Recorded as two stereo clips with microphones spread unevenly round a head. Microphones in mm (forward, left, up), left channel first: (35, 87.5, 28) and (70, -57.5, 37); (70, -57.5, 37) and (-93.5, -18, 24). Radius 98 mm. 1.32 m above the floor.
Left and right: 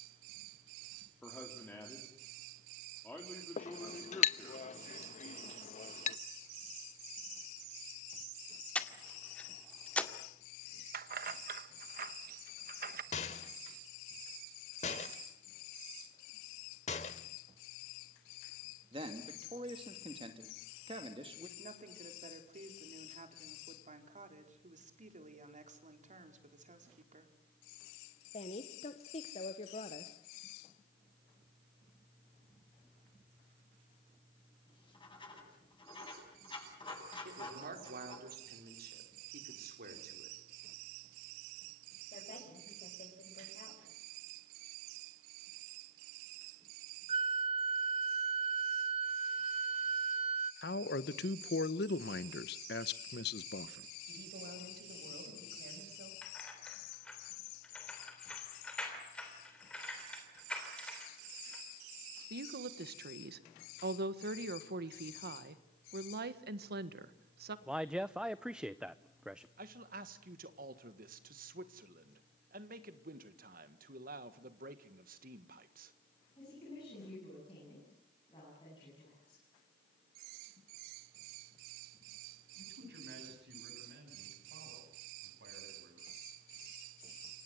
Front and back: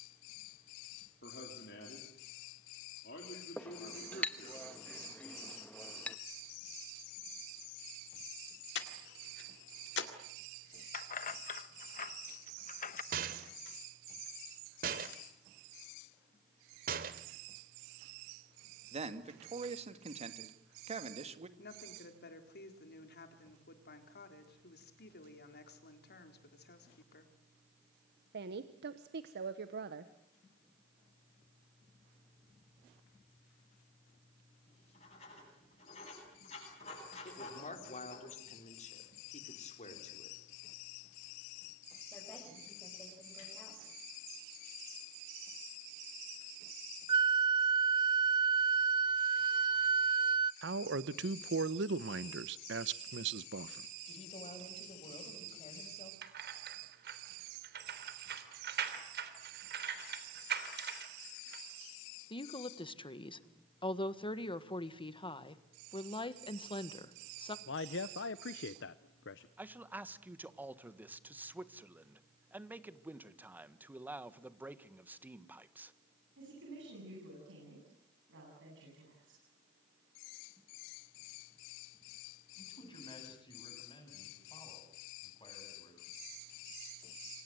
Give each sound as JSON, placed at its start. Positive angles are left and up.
{"t": 1.2, "sound": "a man speaking", "azimuth_deg": 25, "distance_m": 4.0}
{"t": 3.6, "sound": "a clink", "azimuth_deg": 65, "distance_m": 0.8}
{"t": 8.8, "sound": "breathing", "azimuth_deg": 20, "distance_m": 2.0}
{"t": 10.9, "sound": "keys jangling", "azimuth_deg": -55, "distance_m": 1.1}
{"t": 13.1, "sound": "a rattle", "azimuth_deg": 145, "distance_m": 1.2}
{"t": 18.9, "sound": "a man speaking", "azimuth_deg": -140, "distance_m": 2.0}
{"t": 21.6, "sound": "a woman speaking", "azimuth_deg": -40, "distance_m": 4.0}
{"t": 28.3, "sound": "a woman speaking", "azimuth_deg": 155, "distance_m": 1.2}
{"t": 34.7, "sound": "writing", "azimuth_deg": 45, "distance_m": 10.0}
{"t": 37.2, "sound": "a woman speaking", "azimuth_deg": -60, "distance_m": 4.5}
{"t": 42.1, "sound": "a woman speaking", "azimuth_deg": 70, "distance_m": 7.5}
{"t": 47.1, "sound": "a flute", "azimuth_deg": -130, "distance_m": 0.5}
{"t": 50.6, "sound": "a man speaking", "azimuth_deg": 135, "distance_m": 0.8}
{"t": 54.1, "sound": "a woman speaking", "azimuth_deg": -65, "distance_m": 6.5}
{"t": 56.2, "sound": "keys jangling", "azimuth_deg": -170, "distance_m": 3.5}
{"t": 62.3, "sound": "a woman speaking", "azimuth_deg": -75, "distance_m": 1.6}
{"t": 67.7, "sound": "a man speaking", "azimuth_deg": 10, "distance_m": 0.7}
{"t": 69.6, "sound": "a man speaking", "azimuth_deg": -115, "distance_m": 1.6}
{"t": 76.4, "sound": "a woman speaking", "azimuth_deg": 170, "distance_m": 10.0}
{"t": 82.6, "sound": "a man speaking", "azimuth_deg": -75, "distance_m": 9.5}